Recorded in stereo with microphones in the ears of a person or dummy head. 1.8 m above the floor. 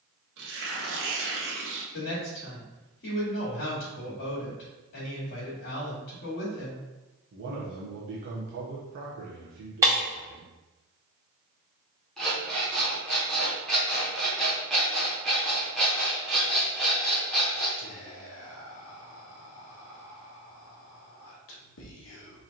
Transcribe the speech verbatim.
The next time, he would know how to go about it, and he invited Alan to go with him. One of them will become public property in a few days, I think. Dare to be you.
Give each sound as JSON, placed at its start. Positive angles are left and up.
{"t": 0.4, "sound": "tearing paper", "side_deg": -75, "distance_m": 1.3}
{"t": 1.9, "sound": "a woman speaking", "side_deg": 65, "distance_m": 2.0}
{"t": 7.3, "sound": "a man speaking", "side_deg": -45, "distance_m": 1.0}
{"t": 9.8, "sound": "breaking glass", "side_deg": -20, "distance_m": 1.7}
{"t": 12.2, "sound": "an alarm clock", "side_deg": 5, "distance_m": 1.0}
{"t": 17.8, "sound": "whispering", "side_deg": 75, "distance_m": 1.2}